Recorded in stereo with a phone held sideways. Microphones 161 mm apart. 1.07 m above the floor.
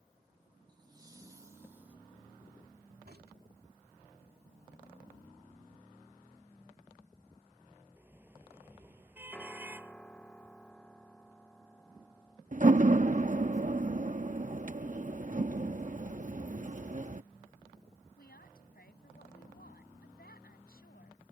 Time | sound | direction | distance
0.7 | laughter | 30° right (ahead or behind) | ?
3.0 | a crack | 75° right (ahead or behind) | ?
8.0 | a car horn | 10° right (ahead or behind) | ?
9.3 | a piano | 10° left (ahead or behind) | ?
12.5 | a door slam | 55° right (ahead or behind) | ?
18.2 | a woman speaking | 75° left (ahead or behind) | ?